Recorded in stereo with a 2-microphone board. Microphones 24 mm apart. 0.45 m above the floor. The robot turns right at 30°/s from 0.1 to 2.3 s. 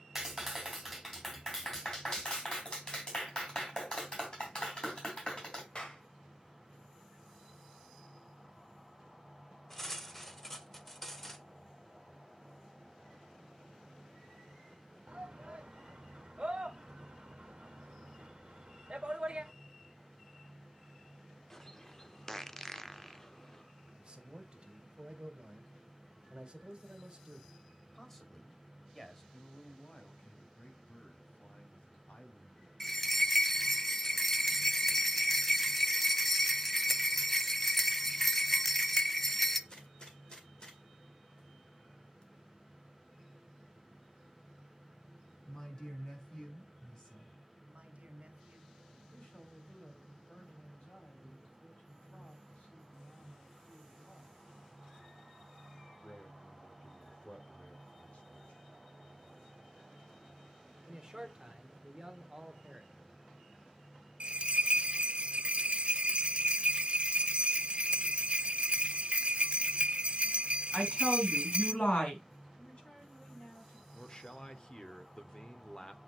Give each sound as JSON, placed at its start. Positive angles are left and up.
{"t": 0.1, "sound": "a clap", "azimuth_deg": -20, "distance_m": 3.5}
{"t": 5.8, "sound": "a clap", "side_deg": 45, "distance_m": 1.6}
{"t": 9.7, "sound": "cutlery clinking", "side_deg": 10, "distance_m": 0.9}
{"t": 15.1, "sound": "a shout", "side_deg": -45, "distance_m": 1.6}
{"t": 21.5, "sound": "a bird", "side_deg": 15, "distance_m": 0.6}
{"t": 23.9, "sound": "a man speaking", "side_deg": -35, "distance_m": 2.0}
{"t": 27.9, "sound": "a man speaking", "side_deg": 15, "distance_m": 2.0}
{"t": 29.3, "sound": "a man speaking", "side_deg": 65, "distance_m": 2.5}
{"t": 32.8, "sound": "a bell", "side_deg": 10, "distance_m": 0.7}
{"t": 39.7, "sound": "a gunshot", "side_deg": 35, "distance_m": 2.0}
{"t": 45.4, "sound": "a man speaking", "side_deg": 25, "distance_m": 5.0}
{"t": 47.6, "sound": "a man speaking", "side_deg": -65, "distance_m": 2.5}
{"t": 49.1, "sound": "a man speaking", "side_deg": 65, "distance_m": 3.5}
{"t": 56.0, "sound": "a man speaking", "side_deg": 55, "distance_m": 2.0}
{"t": 60.9, "sound": "a man speaking", "side_deg": -25, "distance_m": 1.6}
{"t": 64.2, "sound": "a bell", "side_deg": -50, "distance_m": 0.7}
{"t": 70.7, "sound": "a woman speaking", "side_deg": 65, "distance_m": 4.0}
{"t": 72.6, "sound": "a woman speaking", "side_deg": 60, "distance_m": 3.5}
{"t": 73.9, "sound": "a man speaking", "side_deg": 35, "distance_m": 1.0}